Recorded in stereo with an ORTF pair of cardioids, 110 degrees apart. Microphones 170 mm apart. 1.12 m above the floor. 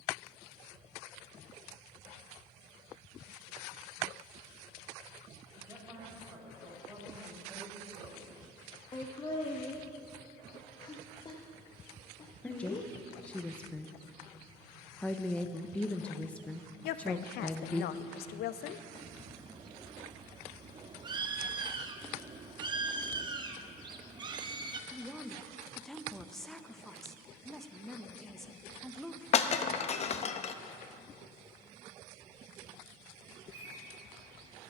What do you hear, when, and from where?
5.5 s a man speaking: 15° right, 5 m
8.9 s laughter: 25° left, 1.0 m
12.4 s a woman speaking: 10° left, 0.6 m
16.8 s a woman speaking: 70° left, 0.6 m
18.9 s a bird: 25° right, 0.8 m
24.9 s a woman speaking: 5° left, 0.7 m
29.3 s breaking glass: 40° left, 0.7 m
33.4 s a bird: 20° right, 3.5 m